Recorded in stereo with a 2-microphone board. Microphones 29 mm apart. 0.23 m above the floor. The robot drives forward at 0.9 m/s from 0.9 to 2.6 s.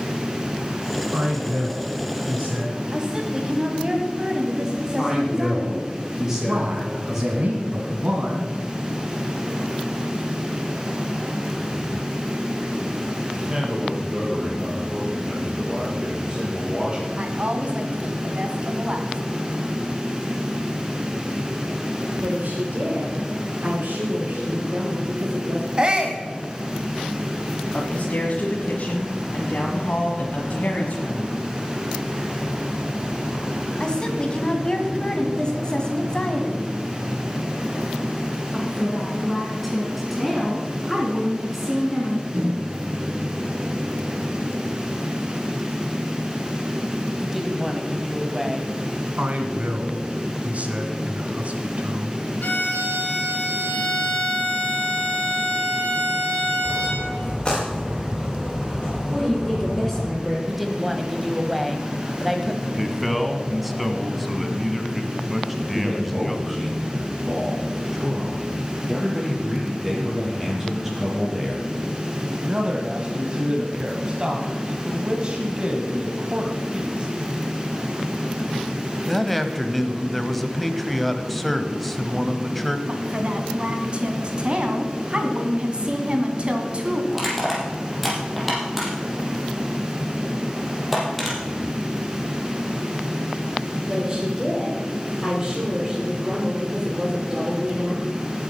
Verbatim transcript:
Find Bill, he said. I simply cannot bear the burden of this excessive Find Bill, he said. Why, Jenny, why? Handle was guttering on a boat and the black in a single washing. I always like to keep the best of the last. But if she did, I'm sure she would know because it was. Hey! Up the stairs to the kitchen and down the hall and up to Harry's room. I simply cannot bear the burden of this excessive anxiety. But for that black tipped tail, I wouldn't have seen him. Didn't want to give you away. I will, he said in a husky tone. What do you think of this, my bird? He didn't want to give you away, but I took. They fell and stumbled so that neither could much damage the others. Ball, sure. Everybody agreed they were going to answer this couple there. Another asked her to a pair of stockings, for which she gave me a quarter piece. That afternoon, there was a patriotic service in one of the churches. But for that black-tipped tail, I wouldn't have seen him until two o'clock. But if she did, I'm sure she would grumble because it wasn't dull enough.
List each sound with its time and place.
1.1 s a man speaking: 65° right (ahead or behind), 2.5 m; by 2.8 s 55° right (ahead or behind), 3 m
2.9 s a woman speaking: 25° right (ahead or behind), 1.8 m
5.0 s a man speaking: 10° right (ahead or behind), 6.5 m
6.5 s a man speaking: 50° right (ahead or behind), 1.9 m
13.3 s a man speaking: 30° right (ahead or behind), 6 m
17.2 s a woman speaking: 45° right (ahead or behind), 2.0 m
22.2 s a woman speaking: 70° right (ahead or behind), 5 m
25.8 s a shout: 30° right (ahead or behind), 1.1 m
27.7 s a man speaking: 45° left (ahead or behind), 1.7 m
33.8 s a woman speaking: 30° left (ahead or behind), 2 m
38.5 s a woman speaking: centre (ahead or behind), 1.9 m
42.3 s a microwave: 55° right (ahead or behind), 3 m
47.2 s a woman speaking: 10° right (ahead or behind), 1.6 m
49.2 s a man speaking: 50° right (ahead or behind), 2 m
52.4 s a violin: 60° left (ahead or behind), 3.5 m
56.6 s a splash: 25° left (ahead or behind), 7 m
59.1 s a woman speaking: 5° left (ahead or behind), 6 m
60.5 s a woman speaking: 5° right (ahead or behind), 1.4 m
62.8 s a man speaking: 5° right (ahead or behind), 1.5 m
65.7 s a man speaking: 10° right (ahead or behind), 4.5 m
72.4 s a man speaking: 30° right (ahead or behind), 1.3 m
79.1 s a man speaking: centre (ahead or behind), 1.0 m
82.9 s a woman speaking: 35° right (ahead or behind), 2 m
87.1 s crushing: centre (ahead or behind), 4 m
93.9 s a woman speaking: 20° right (ahead or behind), 7.5 m